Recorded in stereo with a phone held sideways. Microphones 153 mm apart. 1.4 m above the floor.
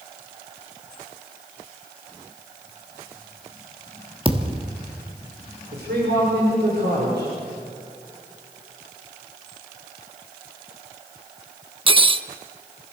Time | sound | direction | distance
4.2 | a thud | 30° right (ahead or behind) | 1.3 m
5.7 | a man speaking | 85° right | 6.5 m
11.9 | cutlery clinking | 35° right (ahead or behind) | 0.8 m